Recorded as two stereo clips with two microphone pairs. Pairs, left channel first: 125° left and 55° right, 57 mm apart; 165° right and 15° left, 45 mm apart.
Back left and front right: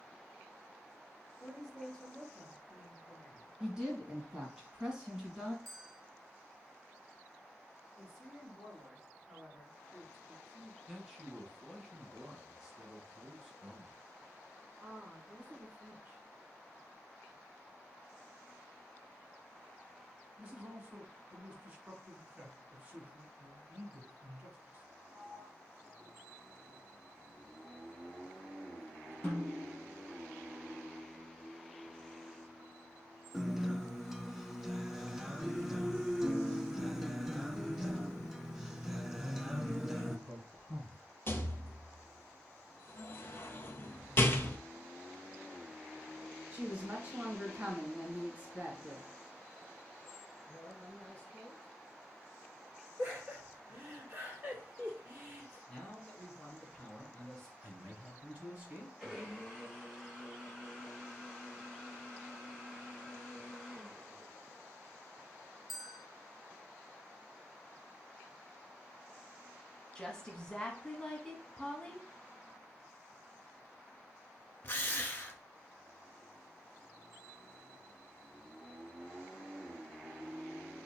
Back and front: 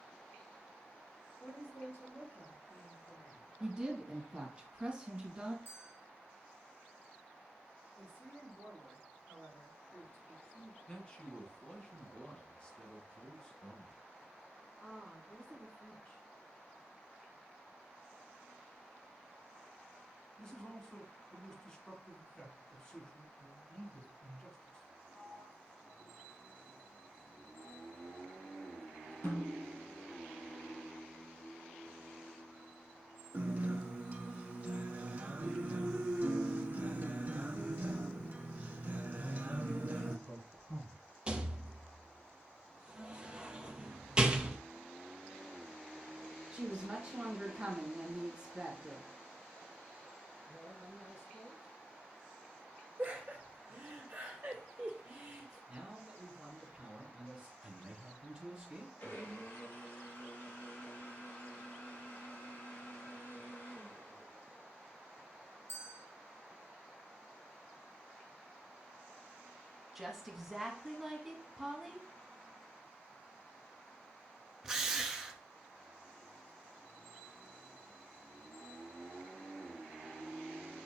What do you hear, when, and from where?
1.4 s a woman speaking: 155° right, 2.5 m
3.6 s a woman speaking: 5° left, 1.6 m
5.7 s a bell: 45° left, 1.5 m
8.0 s a woman speaking: 155° right, 2.5 m
10.9 s a man speaking: 125° right, 1.2 m
14.8 s a woman speaking: 105° right, 1.9 m
20.4 s a man speaking: 95° right, 1.4 m
25.1 s a sliding door: 170° right, 3.5 m
29.2 s a snare drum: 170° right, 2.5 m
33.3 s a guitar: 25° left, 0.5 m
39.2 s a man speaking: 175° left, 2 m
41.3 s a rattle: 85° left, 0.6 m
46.5 s a woman speaking: 20° right, 1.9 m
50.5 s a man speaking: 175° right, 3 m
53.0 s laughter: 5° right, 1.9 m
55.7 s a man speaking: 65° left, 1.7 m
57.6 s a man speaking: 40° right, 1.7 m
59.0 s a blender: 140° right, 3.5 m
65.7 s a bell: 140° right, 0.9 m
70.0 s a woman speaking: 90° left, 1.0 m
74.6 s a drill: 90° left, 0.8 m